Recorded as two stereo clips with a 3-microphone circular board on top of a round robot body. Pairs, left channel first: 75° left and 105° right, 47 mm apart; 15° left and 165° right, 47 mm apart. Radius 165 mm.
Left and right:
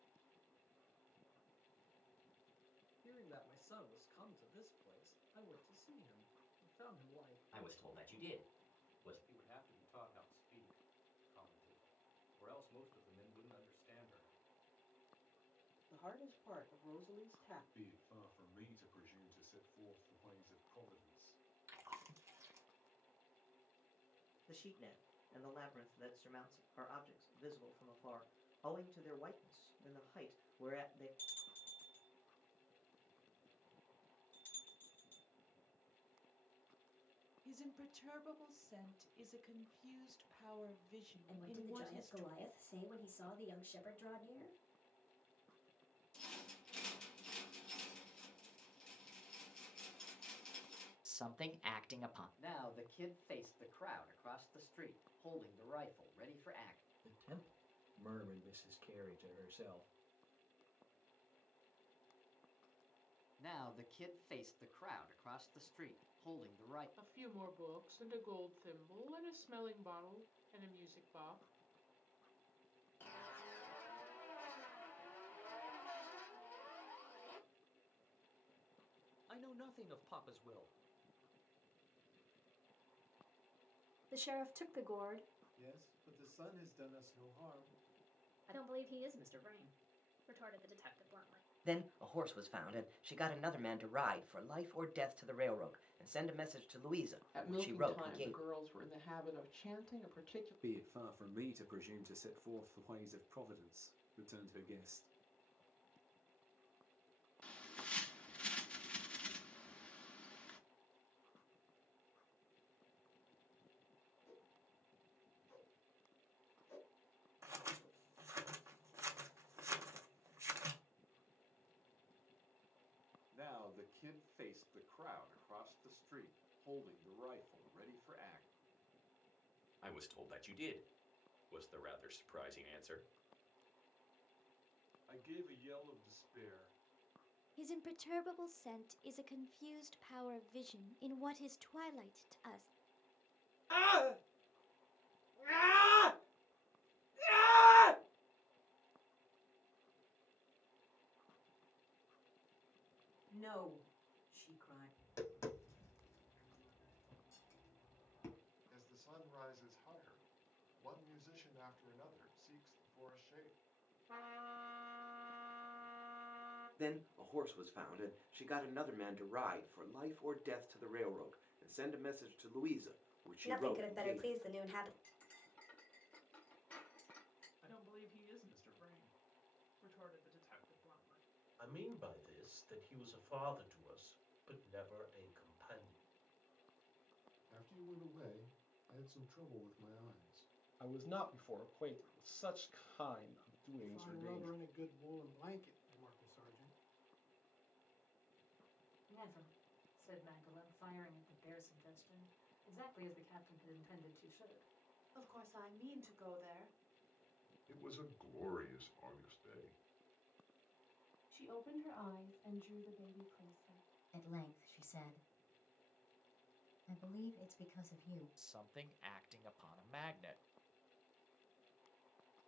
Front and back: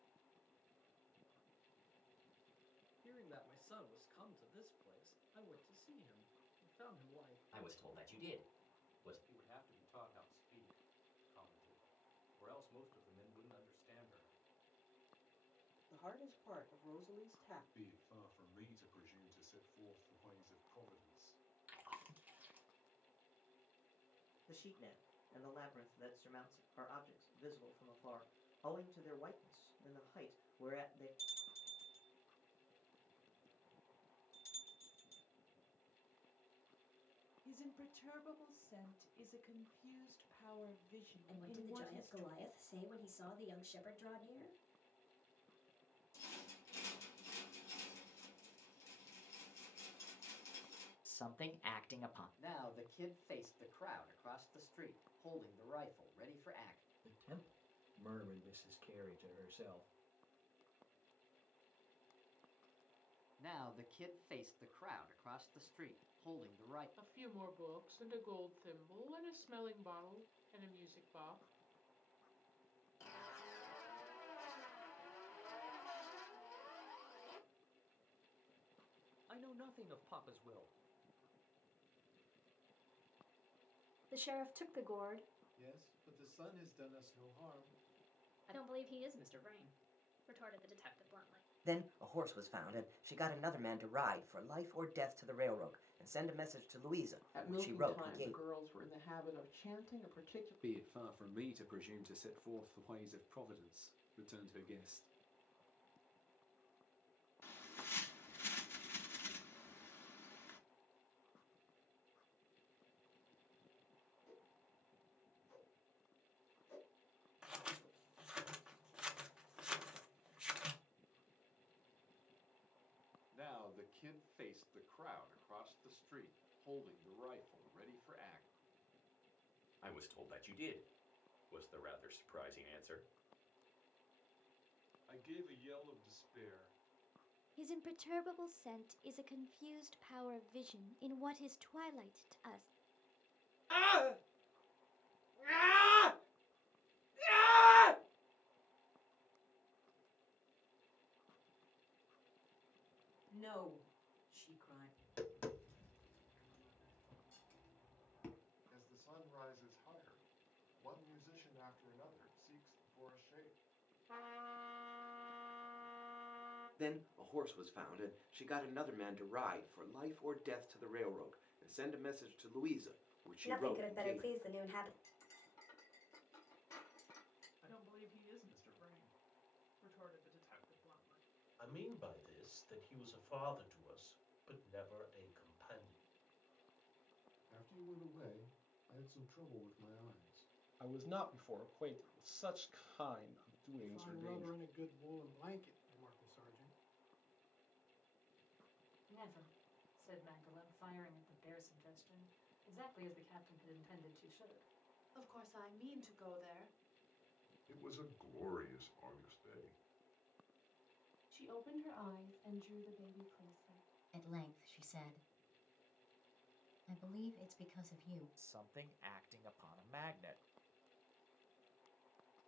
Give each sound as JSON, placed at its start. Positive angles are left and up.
{"t": 3.0, "sound": "a man speaking", "azimuth_deg": 75, "distance_m": 1.9}
{"t": 7.5, "sound": "a man speaking", "azimuth_deg": 25, "distance_m": 3.0}
{"t": 9.3, "sound": "a man speaking", "azimuth_deg": 30, "distance_m": 3.0}
{"t": 15.9, "sound": "a woman speaking", "azimuth_deg": 20, "distance_m": 2.0}
{"t": 17.8, "sound": "a man speaking", "azimuth_deg": 25, "distance_m": 2.5}
{"t": 21.7, "sound": "chewing", "azimuth_deg": -110, "distance_m": 0.8}
{"t": 24.5, "sound": "a man speaking", "azimuth_deg": 10, "distance_m": 0.9}
{"t": 31.2, "sound": "a bell", "azimuth_deg": 30, "distance_m": 2.5}
{"t": 37.5, "sound": "a woman speaking", "azimuth_deg": -25, "distance_m": 1.3}
{"t": 41.3, "sound": "a woman speaking", "azimuth_deg": 25, "distance_m": 2.0}
{"t": 46.1, "sound": "a rattle", "azimuth_deg": 0, "distance_m": 0.6}
{"t": 51.0, "sound": "a man speaking", "azimuth_deg": -35, "distance_m": 0.8}
{"t": 52.4, "sound": "a man speaking", "azimuth_deg": 25, "distance_m": 1.3}
{"t": 57.0, "sound": "a man speaking", "azimuth_deg": -135, "distance_m": 1.0}
{"t": 63.4, "sound": "a man speaking", "azimuth_deg": 145, "distance_m": 0.9}
{"t": 67.0, "sound": "a woman speaking", "azimuth_deg": -125, "distance_m": 1.1}
{"t": 73.0, "sound": "a zipper", "azimuth_deg": 30, "distance_m": 2.5}
{"t": 79.3, "sound": "a man speaking", "azimuth_deg": 170, "distance_m": 0.7}
{"t": 84.1, "sound": "a woman speaking", "azimuth_deg": -125, "distance_m": 0.9}
{"t": 85.6, "sound": "a man speaking", "azimuth_deg": -95, "distance_m": 1.6}
{"t": 88.5, "sound": "a woman speaking", "azimuth_deg": -95, "distance_m": 1.2}
{"t": 91.7, "sound": "a man speaking", "azimuth_deg": -170, "distance_m": 0.6}
{"t": 97.3, "sound": "a woman speaking", "azimuth_deg": 0, "distance_m": 1.5}
{"t": 100.6, "sound": "a man speaking", "azimuth_deg": -105, "distance_m": 0.7}
{"t": 107.4, "sound": "a bird", "azimuth_deg": 15, "distance_m": 1.1}
{"t": 114.3, "sound": "a whoosh", "azimuth_deg": 50, "distance_m": 3.0}
{"t": 117.4, "sound": "scissors", "azimuth_deg": -95, "distance_m": 0.6}
{"t": 123.3, "sound": "a man speaking", "azimuth_deg": -100, "distance_m": 1.1}
{"t": 129.8, "sound": "a man speaking", "azimuth_deg": -15, "distance_m": 1.4}
{"t": 135.1, "sound": "a man speaking", "azimuth_deg": -90, "distance_m": 1.7}
{"t": 137.6, "sound": "a woman speaking", "azimuth_deg": 150, "distance_m": 0.6}
{"t": 143.7, "sound": "a scream", "azimuth_deg": 65, "distance_m": 2.5}
{"t": 153.3, "sound": "a woman speaking", "azimuth_deg": 35, "distance_m": 3.0}
{"t": 155.0, "sound": "tapping", "azimuth_deg": 65, "distance_m": 1.9}
{"t": 158.7, "sound": "a man speaking", "azimuth_deg": -15, "distance_m": 2.0}
{"t": 164.1, "sound": "a trumpet", "azimuth_deg": -85, "distance_m": 0.6}
{"t": 166.8, "sound": "a man speaking", "azimuth_deg": -115, "distance_m": 1.0}
{"t": 173.4, "sound": "a woman speaking", "azimuth_deg": -25, "distance_m": 1.9}
{"t": 175.0, "sound": "cutlery clinking", "azimuth_deg": 15, "distance_m": 1.1}
{"t": 177.6, "sound": "a woman speaking", "azimuth_deg": 0, "distance_m": 1.3}
{"t": 181.6, "sound": "a man speaking", "azimuth_deg": -50, "distance_m": 1.9}
{"t": 187.5, "sound": "a man speaking", "azimuth_deg": -35, "distance_m": 1.6}
{"t": 190.8, "sound": "a man speaking", "azimuth_deg": 120, "distance_m": 0.8}
{"t": 193.8, "sound": "a man speaking", "azimuth_deg": 50, "distance_m": 1.2}
{"t": 199.1, "sound": "a woman speaking", "azimuth_deg": 45, "distance_m": 2.0}
{"t": 205.2, "sound": "a woman speaking", "azimuth_deg": -90, "distance_m": 1.6}
{"t": 207.7, "sound": "a man speaking", "azimuth_deg": 15, "distance_m": 1.5}
{"t": 211.3, "sound": "a woman speaking", "azimuth_deg": 35, "distance_m": 3.0}
{"t": 214.1, "sound": "a woman speaking", "azimuth_deg": 85, "distance_m": 0.9}
{"t": 218.4, "sound": "a man speaking", "azimuth_deg": 180, "distance_m": 0.6}